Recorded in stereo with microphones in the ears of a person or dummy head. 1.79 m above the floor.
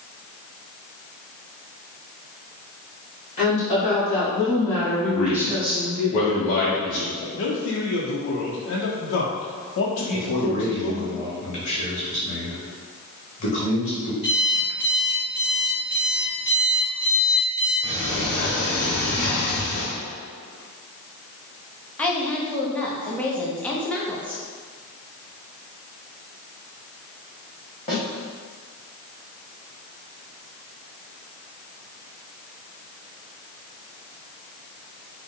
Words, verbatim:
And about that little matter we were Read discussing the whether light is a fault. No theory of the world and of God ought to be Before the radio will go off until Sherris was named, the claims that the... I have a handful of nuts and raisins and some apples.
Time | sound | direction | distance
3.4 | a woman speaking | 35° left (ahead or behind) | 1.6 m
5.1 | a man speaking | 40° left (ahead or behind) | 0.7 m
7.3 | a man speaking | 70° left (ahead or behind) | 0.6 m
10.1 | a man speaking | 35° left (ahead or behind) | 1.5 m
14.2 | an alarm clock | 35° left (ahead or behind) | 1.9 m
17.8 | a sliding door | 35° left (ahead or behind) | 1.0 m
22.0 | a woman speaking | 10° left (ahead or behind) | 0.7 m
27.9 | a snare drum | 35° left (ahead or behind) | 1.7 m